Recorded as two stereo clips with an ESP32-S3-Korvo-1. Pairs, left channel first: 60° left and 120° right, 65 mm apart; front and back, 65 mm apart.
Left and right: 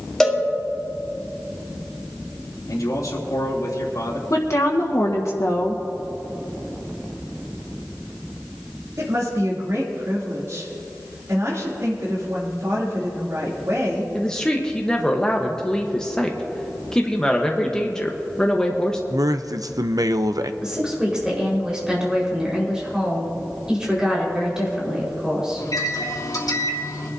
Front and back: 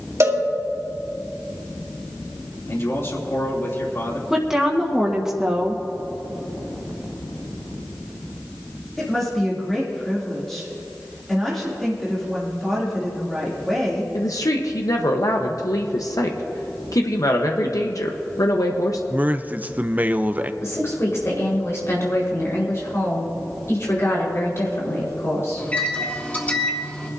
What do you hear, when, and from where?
0.2 s a cowbell: 145° left, 2 m
2.7 s a man speaking: 45° left, 3 m
4.3 s a woman speaking: 100° left, 1.4 m
9.0 s a woman speaking: 85° right, 3 m
14.2 s a woman speaking: 15° right, 1.0 m
19.1 s a man speaking: 115° right, 0.6 m
20.6 s a woman speaking: 40° right, 4.5 m
25.6 s a microwave: 65° left, 1.9 m